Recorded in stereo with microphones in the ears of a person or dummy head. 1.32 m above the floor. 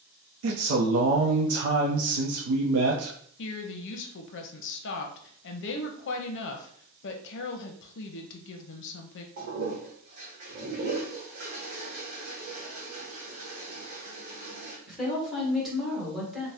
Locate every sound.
0.4 s a man speaking: 85° right, 0.5 m
3.4 s a woman speaking: 65° left (ahead or behind), 0.7 m
9.4 s a toilet flushing: 45° right (ahead or behind), 1.0 m
14.9 s a woman speaking: centre (ahead or behind), 1.3 m